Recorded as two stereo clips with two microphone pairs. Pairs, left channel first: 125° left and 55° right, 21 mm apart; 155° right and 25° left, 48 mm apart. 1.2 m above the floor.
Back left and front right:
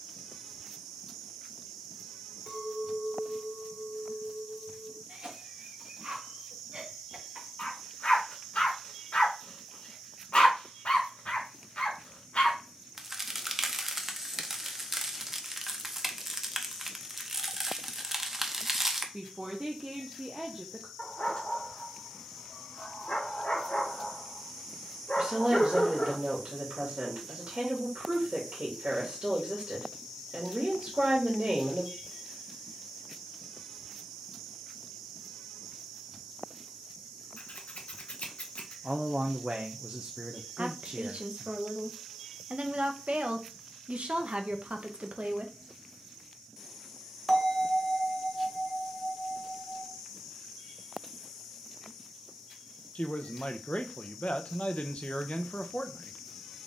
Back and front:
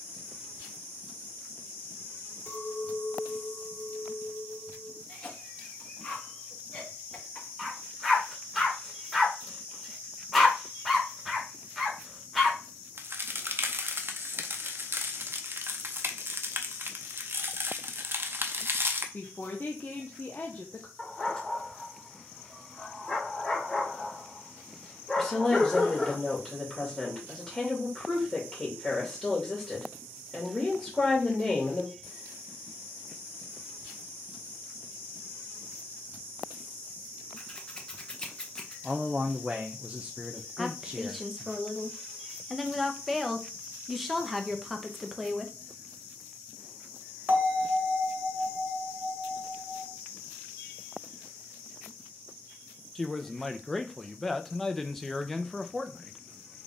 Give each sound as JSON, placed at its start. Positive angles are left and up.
{"t": 2.5, "sound": "a clink", "azimuth_deg": -105, "distance_m": 2.0}
{"t": 5.1, "sound": "a cough", "azimuth_deg": -95, "distance_m": 2.0}
{"t": 7.6, "sound": "a dog barking", "azimuth_deg": 115, "distance_m": 1.4}
{"t": 13.0, "sound": "a crack", "azimuth_deg": 20, "distance_m": 0.8}
{"t": 19.1, "sound": "a woman speaking", "azimuth_deg": -115, "distance_m": 0.8}
{"t": 21.0, "sound": "a dog barking", "azimuth_deg": 130, "distance_m": 1.2}
{"t": 25.2, "sound": "a woman speaking", "azimuth_deg": -80, "distance_m": 2.0}
{"t": 37.4, "sound": "scissors", "azimuth_deg": 135, "distance_m": 0.9}
{"t": 38.8, "sound": "a man speaking", "azimuth_deg": -50, "distance_m": 0.6}
{"t": 40.6, "sound": "a woman speaking", "azimuth_deg": -60, "distance_m": 0.9}
{"t": 47.3, "sound": "a bell", "azimuth_deg": 50, "distance_m": 1.3}
{"t": 53.0, "sound": "a man speaking", "azimuth_deg": 120, "distance_m": 0.6}